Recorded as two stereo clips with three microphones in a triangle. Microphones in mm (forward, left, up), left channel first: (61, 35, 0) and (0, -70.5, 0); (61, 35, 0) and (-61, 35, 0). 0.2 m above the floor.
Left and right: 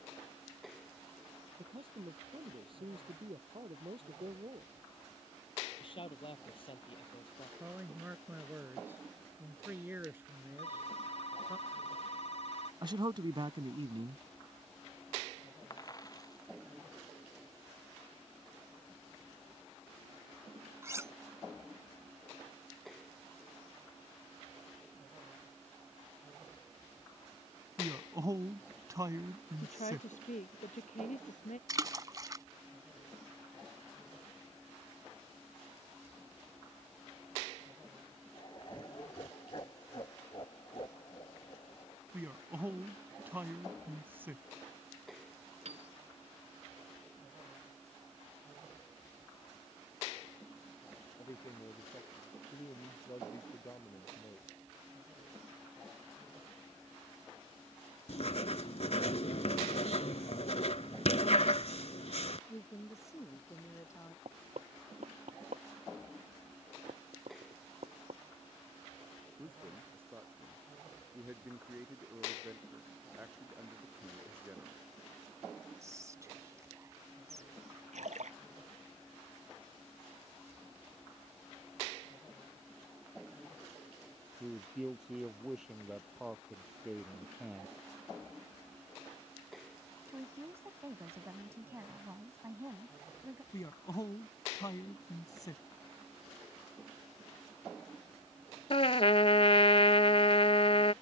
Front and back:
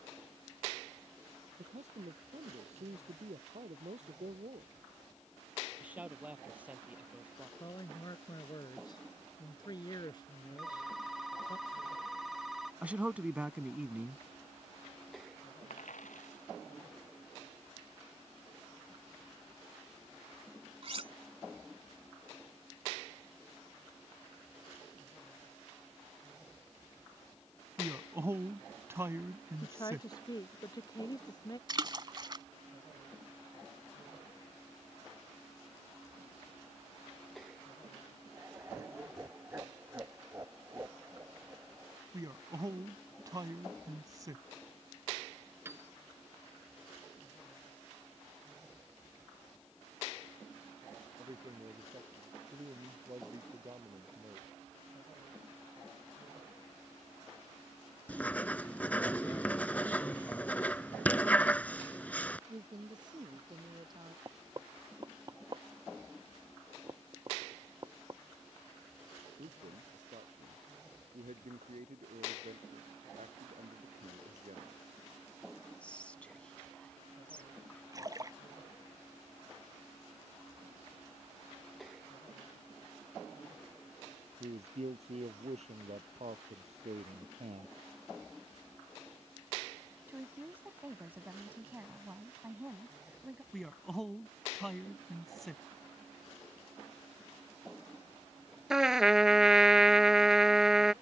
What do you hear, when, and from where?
1.6 s a man speaking: 160° right
5.8 s a man speaking: 100° left
7.6 s a man speaking: 50° right
10.6 s a phone ringing: 90° left
12.8 s a man speaking: 110° right
15.7 s a dropped coin: straight ahead
20.8 s cutlery clinking: straight behind
27.8 s a man speaking: 135° right
29.6 s a woman speaking: 55° left
31.7 s a splash: 155° right
38.4 s laughter: 110° left
42.1 s a man speaking: 175° right
45.6 s a piano: 110° right
51.2 s a man speaking: 120° left
58.1 s writing: 75° left
62.5 s a woman speaking: 125° left
64.2 s knocking: 125° right
69.4 s a man speaking: 165° left
75.8 s whispering: 75° right
77.9 s a splash: 120° right
84.4 s a man speaking: 155° left
90.1 s a woman speaking: 135° right
93.5 s a man speaking: 85° left
98.7 s a trumpet: 95° left